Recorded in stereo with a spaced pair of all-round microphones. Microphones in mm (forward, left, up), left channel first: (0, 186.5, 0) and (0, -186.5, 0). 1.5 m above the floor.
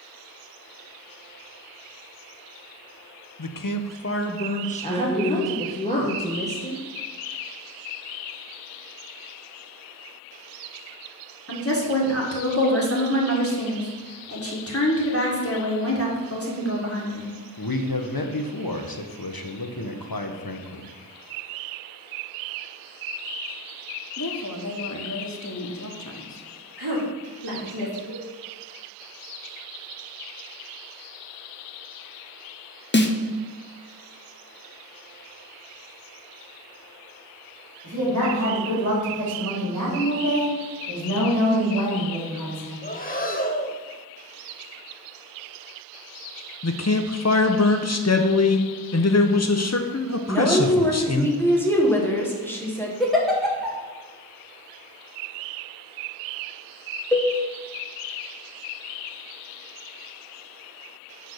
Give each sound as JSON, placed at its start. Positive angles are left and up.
{"t": 3.4, "sound": "a man speaking", "side_deg": 65, "distance_m": 0.6}
{"t": 4.8, "sound": "a woman speaking", "side_deg": 20, "distance_m": 1.0}
{"t": 11.5, "sound": "a woman speaking", "side_deg": 40, "distance_m": 1.7}
{"t": 17.6, "sound": "a man speaking", "side_deg": 70, "distance_m": 0.8}
{"t": 24.2, "sound": "a woman speaking", "side_deg": 50, "distance_m": 0.9}
{"t": 26.8, "sound": "a woman speaking", "side_deg": -80, "distance_m": 3.5}
{"t": 28.1, "sound": "a cowbell", "side_deg": 75, "distance_m": 1.7}
{"t": 32.9, "sound": "a snare drum", "side_deg": 30, "distance_m": 0.6}
{"t": 37.8, "sound": "a woman speaking", "side_deg": -45, "distance_m": 3.5}
{"t": 42.8, "sound": "breathing", "side_deg": 25, "distance_m": 0.7}
{"t": 46.6, "sound": "a man speaking", "side_deg": 45, "distance_m": 0.5}
{"t": 50.3, "sound": "a woman speaking", "side_deg": 5, "distance_m": 1.3}
{"t": 53.0, "sound": "a giggle", "side_deg": 0, "distance_m": 1.3}
{"t": 57.1, "sound": "a cowbell", "side_deg": 5, "distance_m": 0.7}